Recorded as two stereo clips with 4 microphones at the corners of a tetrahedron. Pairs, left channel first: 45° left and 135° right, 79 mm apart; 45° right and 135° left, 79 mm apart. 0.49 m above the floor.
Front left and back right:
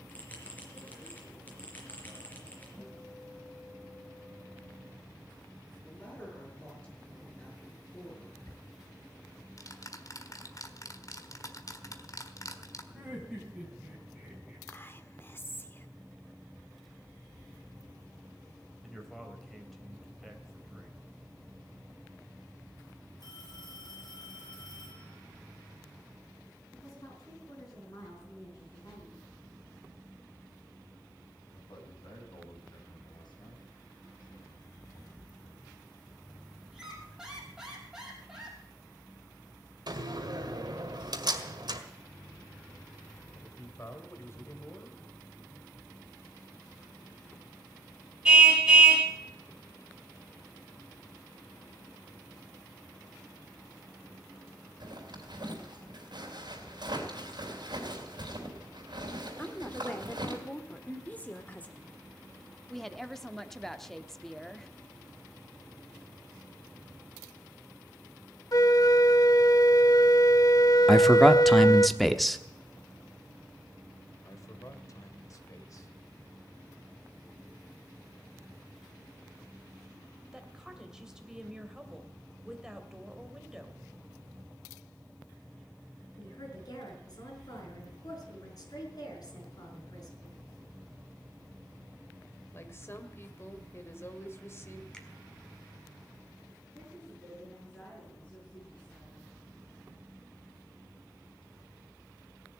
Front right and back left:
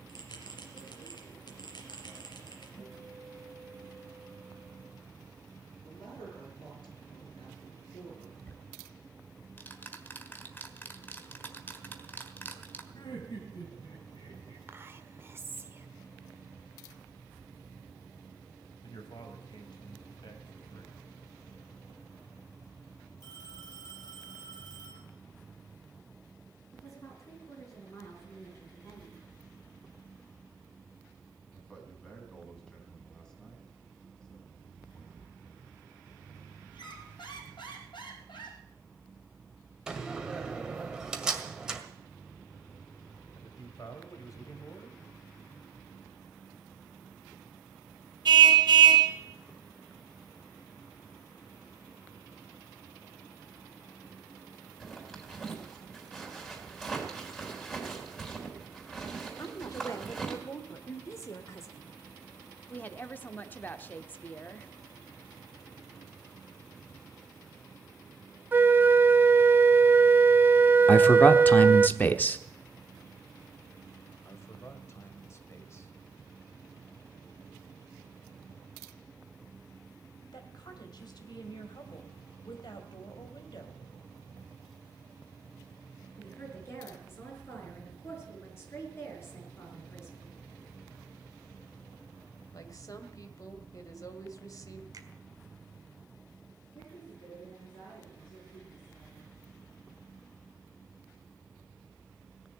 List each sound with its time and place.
0.1 s a bell: 25° right, 4 m
2.8 s a guitar: 25° right, 4.5 m
5.8 s a man speaking: 20° right, 8.5 m
8.4 s ticking: 15° left, 1.5 m
12.9 s laughter: 50° right, 3.5 m
14.7 s whispering: 95° left, 1.7 m
18.8 s a man speaking: 45° right, 3 m
23.2 s a phone ringing: 5° left, 9 m
26.7 s a woman speaking: straight ahead, 6.5 m
31.5 s a man speaking: 35° left, 4.5 m
36.7 s a squeak: 50° right, 4 m
39.9 s a door slam: 145° right, 1.8 m
43.4 s a man speaking: 10° right, 2.5 m
48.2 s a car horn: 145° left, 2 m
54.8 s a zipper: 130° right, 4 m
59.4 s a woman speaking: 20° right, 1.8 m
62.7 s a woman speaking: 35° right, 0.7 m
68.5 s a flute: 75° left, 0.5 m
70.9 s a man speaking: 45° right, 0.9 m
74.2 s a man speaking: 5° left, 1.8 m
80.3 s a woman speaking: 55° right, 2.5 m
86.2 s a woman speaking: 10° left, 5.5 m
92.5 s a woman speaking: 10° right, 1.7 m
94.9 s a finger snap: 125° left, 1.8 m
96.7 s a woman speaking: 25° right, 6.5 m